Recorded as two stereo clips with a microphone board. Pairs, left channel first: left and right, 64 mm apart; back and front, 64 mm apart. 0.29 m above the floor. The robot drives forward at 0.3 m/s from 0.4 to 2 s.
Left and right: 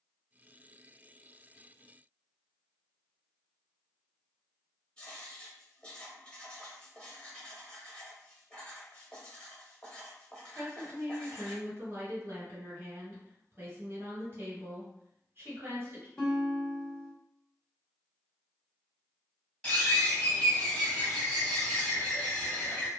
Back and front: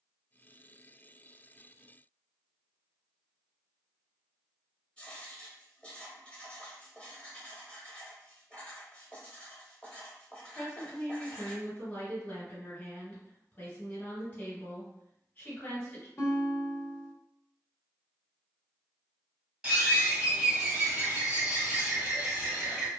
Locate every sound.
5.0 s writing: 140° left, 0.8 m
10.6 s a woman speaking: 130° right, 1.3 m
16.2 s a guitar: 155° left, 1.8 m
19.6 s a bird: 65° left, 1.4 m